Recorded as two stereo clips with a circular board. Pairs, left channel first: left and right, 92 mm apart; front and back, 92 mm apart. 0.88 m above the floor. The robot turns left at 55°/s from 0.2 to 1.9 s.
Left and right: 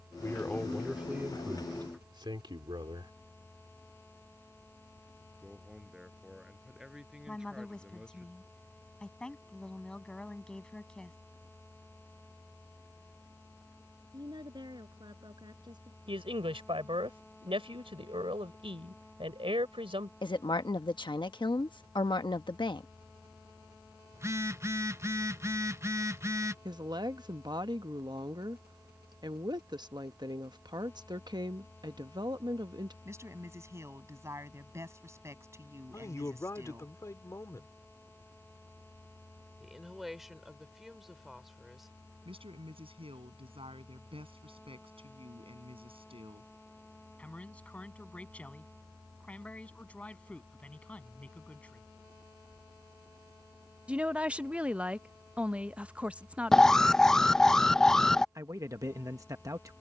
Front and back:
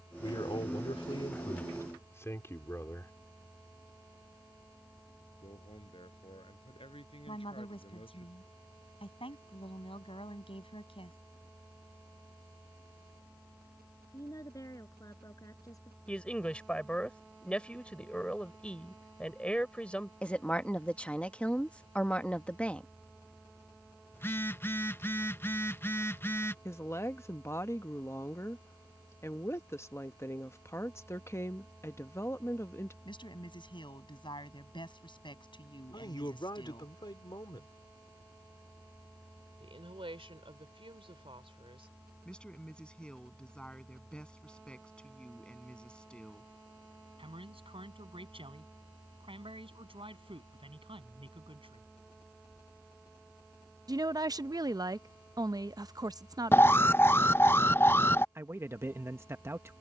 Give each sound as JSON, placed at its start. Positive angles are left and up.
{"t": 0.2, "sound": "a man speaking", "azimuth_deg": 35}
{"t": 5.4, "sound": "a man speaking", "azimuth_deg": -5}
{"t": 7.3, "sound": "a woman speaking", "azimuth_deg": 10}
{"t": 14.1, "sound": "a woman speaking", "azimuth_deg": -50}
{"t": 16.1, "sound": "a man speaking", "azimuth_deg": -80}
{"t": 20.2, "sound": "a woman speaking", "azimuth_deg": 75}
{"t": 24.1, "sound": "a phone buzzing", "azimuth_deg": -50}
{"t": 26.6, "sound": "a woman speaking", "azimuth_deg": -60}
{"t": 33.0, "sound": "a woman speaking", "azimuth_deg": -30}
{"t": 35.9, "sound": "a man speaking", "azimuth_deg": 35}
{"t": 39.6, "sound": "a woman speaking", "azimuth_deg": 180}
{"t": 42.2, "sound": "a woman speaking", "azimuth_deg": -80}
{"t": 47.2, "sound": "a man speaking", "azimuth_deg": 165}
{"t": 53.9, "sound": "a woman speaking", "azimuth_deg": -165}
{"t": 56.5, "sound": "an alarm", "azimuth_deg": 15}
{"t": 58.4, "sound": "a man speaking", "azimuth_deg": -130}